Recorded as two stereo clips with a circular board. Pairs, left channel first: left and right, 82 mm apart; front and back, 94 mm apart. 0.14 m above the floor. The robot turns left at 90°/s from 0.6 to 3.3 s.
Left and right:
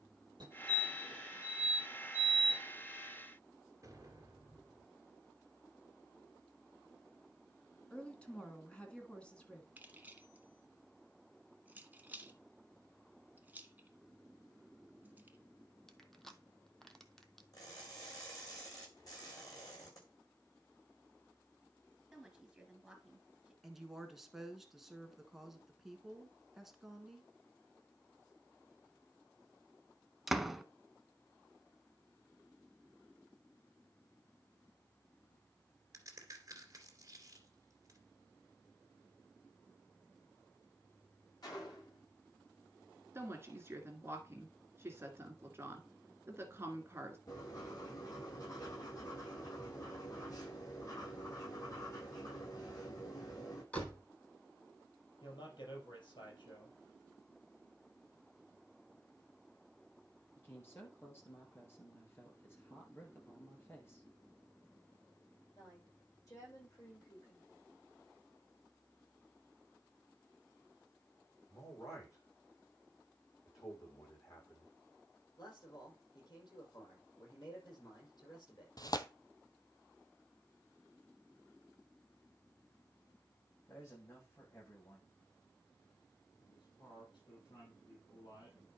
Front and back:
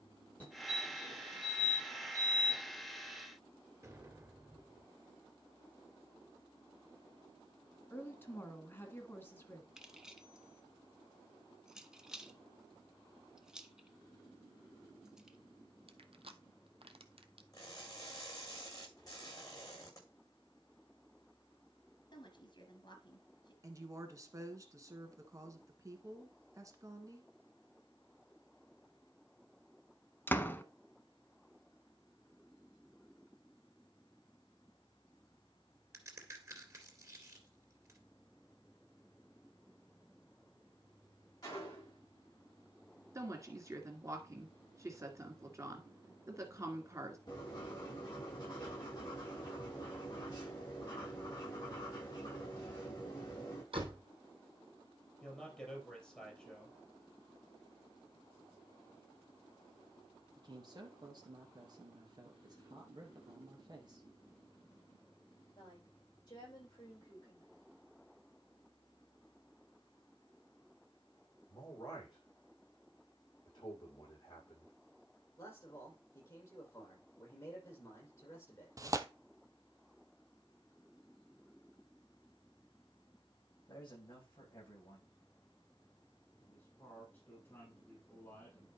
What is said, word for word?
Early tomorrow, have your horses ready. So much easier than blocking. And you are disposed to serve the cause of the people? Asked Gandhi. So much easier than walking, she said to Uncle John. But the common cars. You'll not get over it, Sideshow. He came so close to my person that I felt his hot breath upon my face. Nine. German Frühkuchen. All right. I told them what had happened. Last of all, he came to a farm where he made up his mind to rest a bit. There's enough for everyone. This park's still trying to be polite and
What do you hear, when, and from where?
0.4 s a fire alarm: 70° right, 6.5 m; by 2.6 s 105° left, 6.5 m
3.8 s an explosion: 125° right, 2 m
7.9 s a woman speaking: 30° left, 1.8 m
9.8 s keys jangling: 105° right, 1.0 m
15.9 s crushing: 175° left, 0.8 m
17.5 s crushing: 50° left, 8.5 m
22.1 s a woman speaking: straight ahead, 1.9 m
23.6 s a woman speaking: 175° right, 1.8 m
30.3 s a door slam: 10° right, 0.7 m
35.9 s a crack: 125° right, 2 m
41.4 s a gunshot: 50° left, 7 m
43.1 s a woman speaking: 135° right, 2 m
47.3 s writing: 45° left, 6.5 m
53.7 s a door slam: 165° left, 3.5 m
55.2 s a man speaking: 80° left, 4 m
60.4 s a man speaking: 145° left, 2.5 m
65.5 s a woman speaking: 40° left, 8.5 m
71.5 s a man speaking: 45° left, 6.5 m
75.4 s a man speaking: 60° left, 6 m
78.8 s tearing paper: 130° left, 0.7 m
83.7 s a man speaking: 40° left, 7.5 m
86.4 s a man speaking: 65° left, 5.5 m